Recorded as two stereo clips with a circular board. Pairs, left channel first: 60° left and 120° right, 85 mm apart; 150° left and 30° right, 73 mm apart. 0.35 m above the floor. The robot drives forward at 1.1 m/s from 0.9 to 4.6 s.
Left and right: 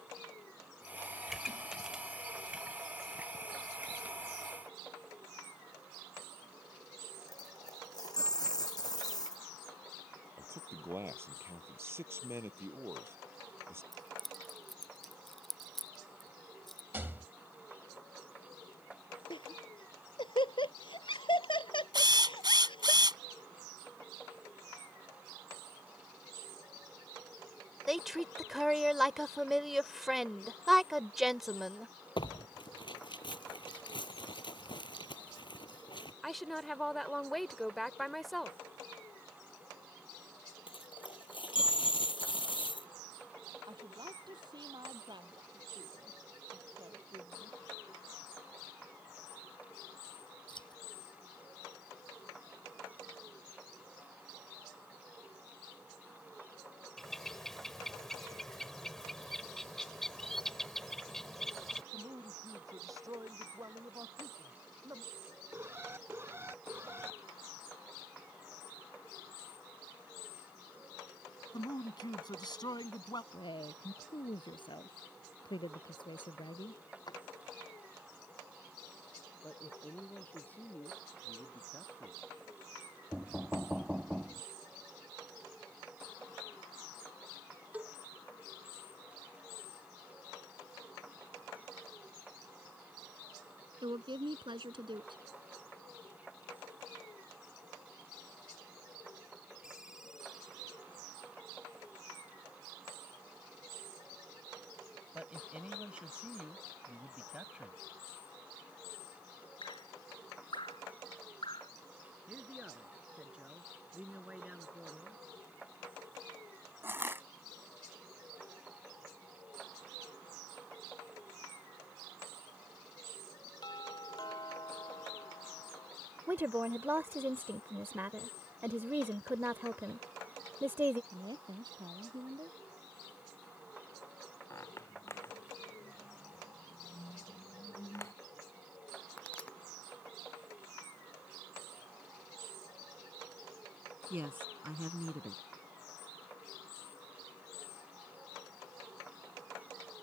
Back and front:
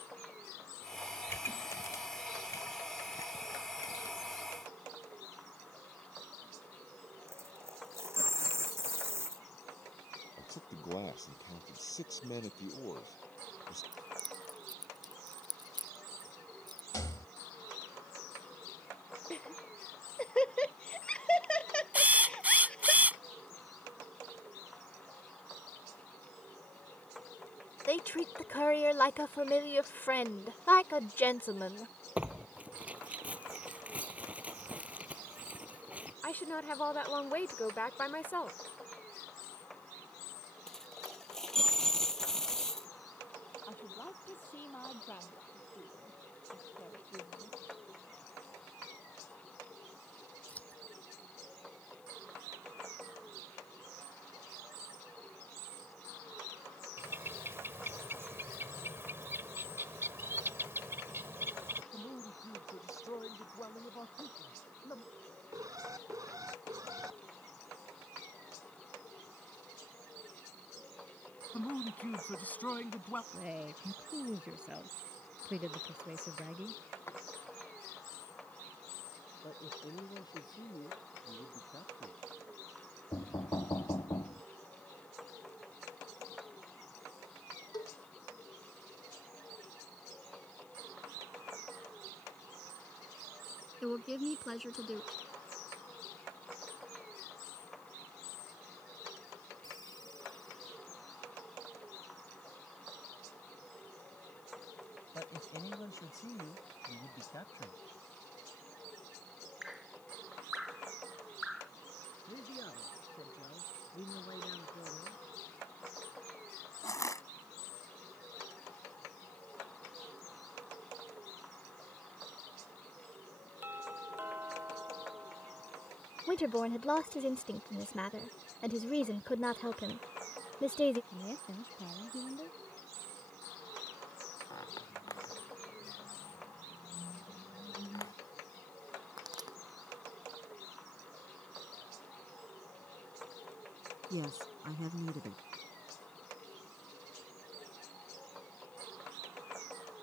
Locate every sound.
1.3 s a pop: 150° left; by 4.2 s 175° left
7.3 s a dropped coin: 20° left
10.4 s a man speaking: straight behind
13.9 s keys jangling: 25° right
16.9 s a rattle: straight behind
19.3 s laughter: 75° left
21.9 s a drill: 95° right
27.9 s a woman speaking: 155° left
32.2 s tearing paper: 40° left
36.2 s a woman speaking: 150° left
40.7 s a dropped coin: 65° left
43.7 s a woman speaking: 150° right
50.5 s scissors: 80° left
57.0 s a bird: 20° right
61.9 s a man speaking: 165° right
65.5 s an alarm: 60° right
71.5 s a man speaking: 85° left
73.3 s a woman speaking: 45° left
77.1 s a drawer: 95° left
79.4 s a woman speaking: 130° left
83.1 s knocking: 160° left
87.7 s a cowbell: 170° left
93.8 s a woman speaking: 120° right
99.6 s a ringtone: 160° left
105.1 s a woman speaking: 165° left
109.6 s dripping: 55° left
112.3 s a man speaking: 165° left
116.8 s crushing: straight behind
123.6 s a doorbell: 30° left
126.3 s a woman speaking: 150° right
131.1 s a woman speaking: 155° right
134.5 s a squeak: 120° left
139.2 s a pop: 15° right
144.1 s a woman speaking: 55° right